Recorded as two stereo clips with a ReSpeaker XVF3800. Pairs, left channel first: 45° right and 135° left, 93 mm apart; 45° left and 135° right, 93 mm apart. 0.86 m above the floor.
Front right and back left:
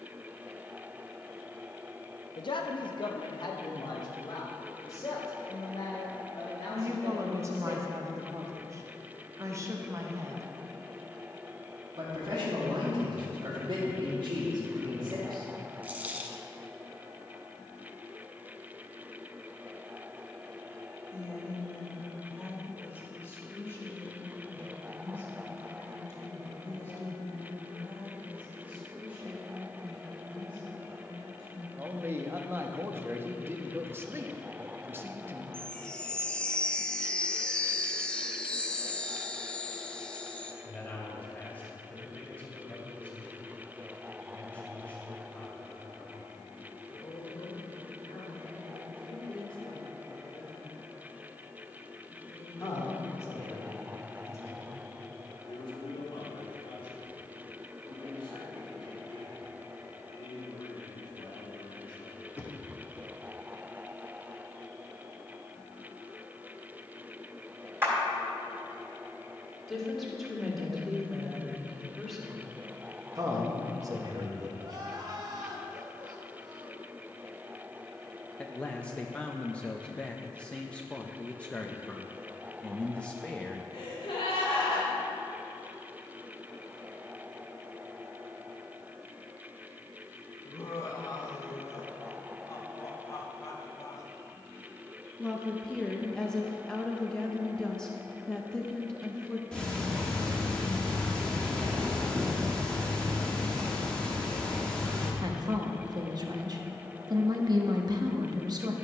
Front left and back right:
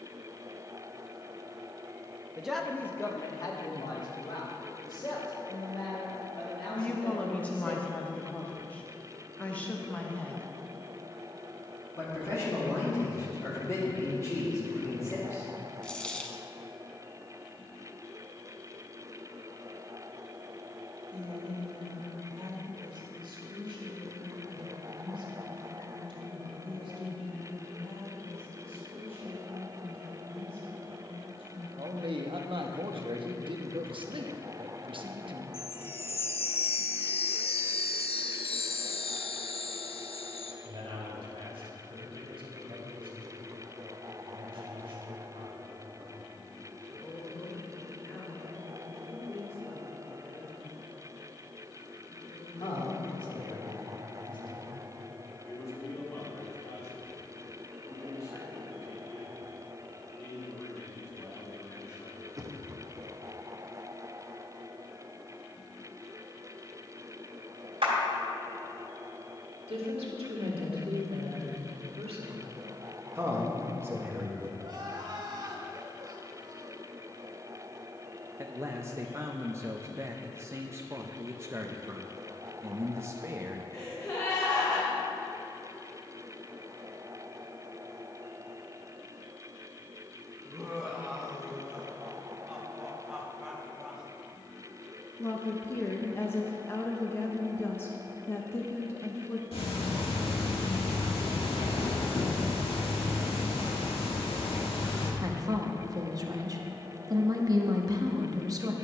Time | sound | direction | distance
2.4 | a man speaking | 65° right | 0.5 m
6.8 | a woman speaking | 110° left | 1.0 m
11.9 | a man speaking | 105° left | 2 m
15.8 | a dropped coin | 105° left | 0.8 m
21.1 | a woman speaking | 110° right | 2.0 m
26.6 | a woman speaking | 55° left | 3.5 m
31.8 | a man speaking | 160° right | 0.8 m
35.5 | a chime | 35° left | 0.5 m
40.6 | a man speaking | 120° right | 2 m
46.9 | a woman speaking | 15° right | 3.5 m
52.6 | a man speaking | 15° left | 2.5 m
55.5 | a man speaking | 15° right | 2.5 m
62.4 | knocking | 100° right | 0.8 m
67.8 | a clap | 160° right | 2.5 m
69.7 | a woman speaking | 135° right | 1.9 m
73.2 | a man speaking | 170° left | 1.4 m
74.6 | crying | straight behind | 1.3 m
78.4 | a man speaking | 110° right | 0.5 m
83.7 | a gasp | 15° right | 3 m
90.5 | laughter | 55° right | 0.7 m
95.2 | a woman speaking | 30° left | 0.7 m
99.5 | ticking | 35° left | 1.5 m
105.2 | a woman speaking | 175° left | 0.9 m